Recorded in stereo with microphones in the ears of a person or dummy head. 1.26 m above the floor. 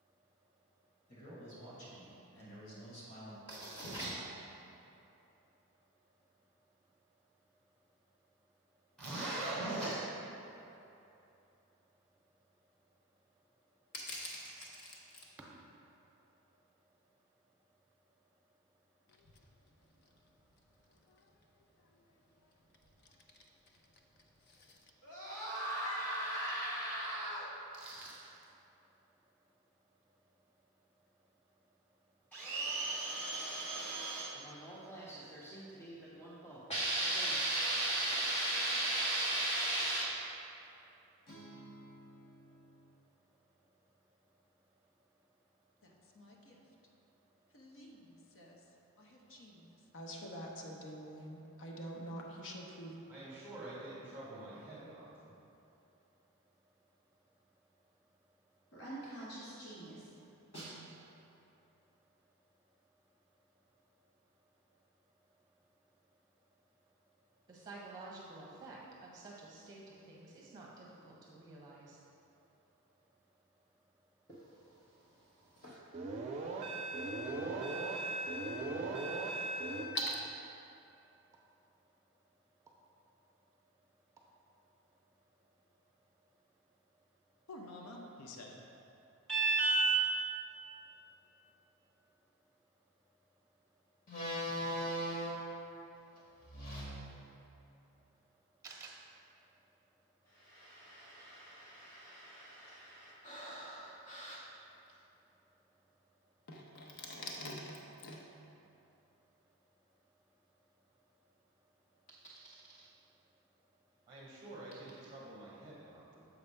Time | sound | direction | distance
1.1 | a man speaking | 50° left (ahead or behind) | 1.7 m
3.5 | writing | 25° left (ahead or behind) | 1.9 m
9.0 | a zipper | 5° left (ahead or behind) | 2 m
13.9 | crushing | 50° left (ahead or behind) | 1.1 m
15.4 | tapping | 10° right (ahead or behind) | 0.8 m
19.1 | a child speaking | 50° left (ahead or behind) | 0.5 m
25.0 | a scream | 80° left | 2 m
27.7 | crushing | 5° right (ahead or behind) | 0.8 m
32.3 | a blender | 10° left (ahead or behind) | 1.4 m
34.3 | a man speaking | 10° left (ahead or behind) | 0.8 m
36.7 | a hiss | 30° left (ahead or behind) | 1.0 m
41.3 | a guitar | 40° left (ahead or behind) | 0.8 m
45.8 | a woman speaking | 60° left (ahead or behind) | 0.9 m
49.9 | a woman speaking | 75° left (ahead or behind) | 0.9 m
53.1 | a man speaking | 15° right (ahead or behind) | 1.7 m
58.7 | a woman speaking | 75° left (ahead or behind) | 2 m
60.5 | a snare drum | 50° left (ahead or behind) | 2 m
67.5 | a woman speaking | 25° right (ahead or behind) | 1.2 m
74.3 | footsteps | 15° left (ahead or behind) | 1.6 m
75.9 | an alarm | 35° right (ahead or behind) | 0.6 m
80.0 | a splash | 55° left (ahead or behind) | 0.7 m
81.3 | a pop | 20° right (ahead or behind) | 0.7 m
87.5 | a man speaking | 80° left | 0.6 m
89.3 | an alarm | 5° left (ahead or behind) | 1.6 m
94.1 | a door slam | 50° left (ahead or behind) | 1.1 m
98.6 | a camera shutter | 15° right (ahead or behind) | 0.7 m
100.2 | frying | 85° left | 2.5 m
103.2 | breathing | 45° left (ahead or behind) | 1.0 m
106.5 | dripping | 55° left (ahead or behind) | 0.7 m
112.1 | a dropped coin | 30° left (ahead or behind) | 0.9 m
114.1 | a man speaking | 25° right (ahead or behind) | 1.1 m